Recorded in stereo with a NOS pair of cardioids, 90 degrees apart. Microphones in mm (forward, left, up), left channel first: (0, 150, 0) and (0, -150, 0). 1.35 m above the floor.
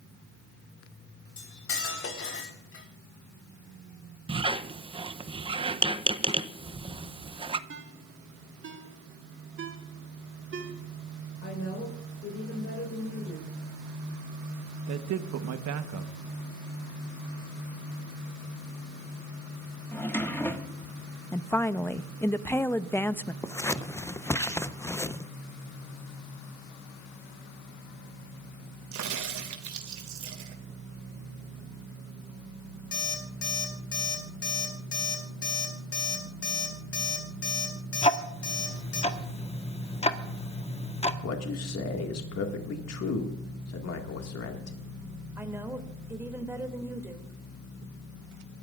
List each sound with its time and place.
1.4 s cutlery clinking: 50° left, 4 m
4.3 s a squeak: 20° right, 0.7 m
7.7 s a ringtone: 45° right, 2 m
11.4 s a woman speaking: 50° left, 4.5 m
14.9 s a man speaking: 65° right, 1.2 m
19.9 s a drawer: 10° left, 1.7 m
21.3 s a woman speaking: 10° left, 0.6 m
23.4 s scissors: 10° left, 0.6 m
28.9 s a crack: 70° right, 2.5 m
32.9 s an alarm clock: 55° left, 4 m
38.0 s ticking: 20° left, 1.3 m
41.2 s a man speaking: 55° left, 2 m
45.4 s a woman speaking: 10° right, 2.5 m